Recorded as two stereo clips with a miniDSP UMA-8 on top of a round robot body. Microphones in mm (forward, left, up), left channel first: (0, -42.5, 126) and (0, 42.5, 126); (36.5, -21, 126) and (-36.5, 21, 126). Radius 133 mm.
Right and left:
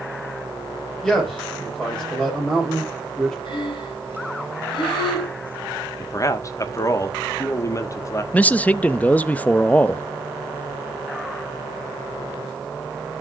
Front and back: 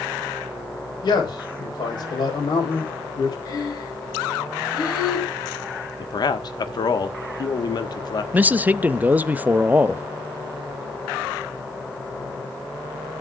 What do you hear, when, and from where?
1.0 s a man speaking: 10° right, 4.5 m
3.5 s breathing: 70° right, 5 m
6.0 s a man speaking: 45° right, 1.5 m
8.3 s a man speaking: 155° right, 0.7 m